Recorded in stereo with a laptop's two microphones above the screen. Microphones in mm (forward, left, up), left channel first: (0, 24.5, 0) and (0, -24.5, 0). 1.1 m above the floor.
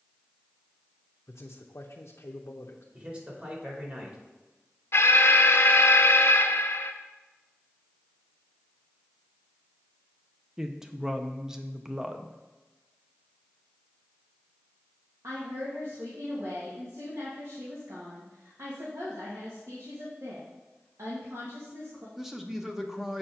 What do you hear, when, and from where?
1.3 s a man speaking: 75° left (ahead or behind), 0.7 m
2.9 s a man speaking: 30° right (ahead or behind), 3 m
4.9 s an alarm: 55° left (ahead or behind), 0.8 m
10.6 s a woman speaking: 10° right (ahead or behind), 0.5 m
15.2 s a woman speaking: 70° right (ahead or behind), 1.7 m
22.2 s a man speaking: 5° right (ahead or behind), 0.7 m